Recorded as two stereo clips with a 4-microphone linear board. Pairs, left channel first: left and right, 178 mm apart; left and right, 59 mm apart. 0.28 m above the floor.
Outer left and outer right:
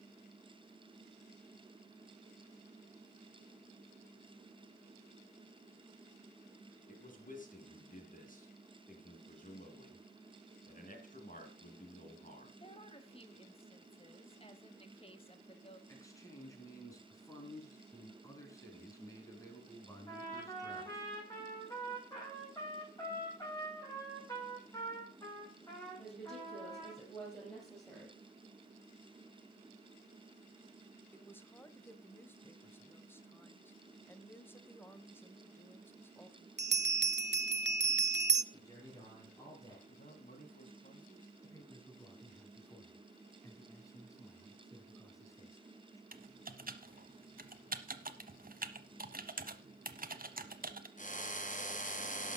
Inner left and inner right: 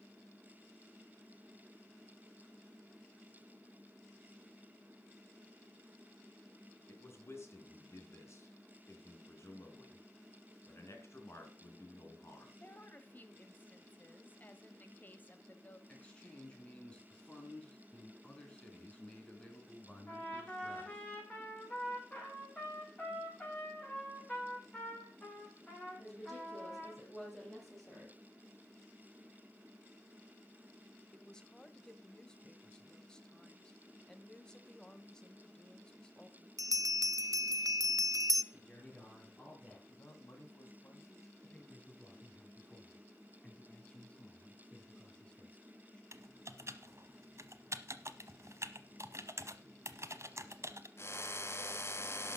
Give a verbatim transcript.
It was Wisdom who did this, thinking presumably that an extra mark would do no harm. There are a few instances, as in the case of the goat. Exchange means funds in other cities made available by makers drafts. As ridiculous as it was unnecessary. It was hard to give the newspapers in those times, and news of the armies and their doings was often. He journeyed on all day without money for his places. The papers were brought in hand before him, and the answering smile stood across his face.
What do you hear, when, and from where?
6.9 s a man speaking: 50° left (ahead or behind), 3 m
12.6 s a woman speaking: 35° left (ahead or behind), 1.0 m
15.9 s a man speaking: 20° left (ahead or behind), 3.5 m
20.1 s a trumpet: 20° left (ahead or behind), 4 m
26.0 s a woman speaking: 5° left (ahead or behind), 5.5 m
31.1 s a woman speaking: 10° left (ahead or behind), 1.0 m
36.6 s a bell: 80° right, 0.5 m
38.5 s a man speaking: 25° left (ahead or behind), 4.5 m
39.9 s a man speaking: 55° left (ahead or behind), 2.5 m
41.4 s a man speaking: 20° left (ahead or behind), 1.9 m
46.1 s typing on a keyboard: 55° right (ahead or behind), 0.9 m
51.0 s a drill: 45° left (ahead or behind), 1.4 m